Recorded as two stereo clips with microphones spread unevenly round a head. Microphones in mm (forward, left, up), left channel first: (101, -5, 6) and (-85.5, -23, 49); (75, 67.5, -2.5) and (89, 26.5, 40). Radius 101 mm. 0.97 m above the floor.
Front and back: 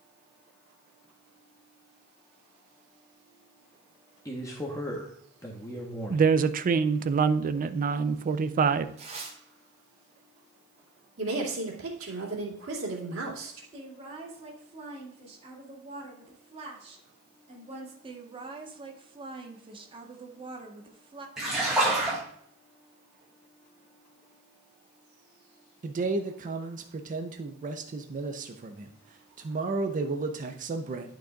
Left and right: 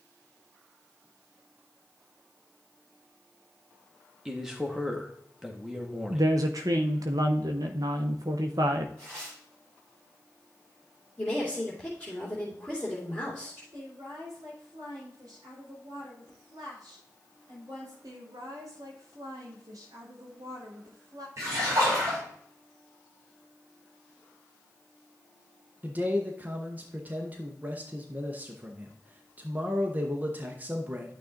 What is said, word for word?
It is for her that we are mourning. There's a train to London at nine forty-five. You may have seen a picture of an inquisitive mouse. They rise like flying fish out of the water with a flash. And once they rise like flying fish out of the water with a flash. Today the Commons pretend to wrest his minister from him. Tomorrow they will attack some bread.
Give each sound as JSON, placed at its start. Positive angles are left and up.
{"t": 4.2, "sound": "a man speaking", "azimuth_deg": 60, "distance_m": 1.1}
{"t": 6.1, "sound": "a woman speaking", "azimuth_deg": -130, "distance_m": 0.6}
{"t": 9.0, "sound": "tearing paper", "azimuth_deg": -120, "distance_m": 1.9}
{"t": 11.2, "sound": "a woman speaking", "azimuth_deg": 165, "distance_m": 2.5}
{"t": 13.7, "sound": "a woman speaking", "azimuth_deg": -110, "distance_m": 3.5}
{"t": 18.0, "sound": "a woman speaking", "azimuth_deg": -110, "distance_m": 1.5}
{"t": 21.4, "sound": "a splash", "azimuth_deg": -85, "distance_m": 3.0}
{"t": 25.8, "sound": "a man speaking", "azimuth_deg": 160, "distance_m": 0.8}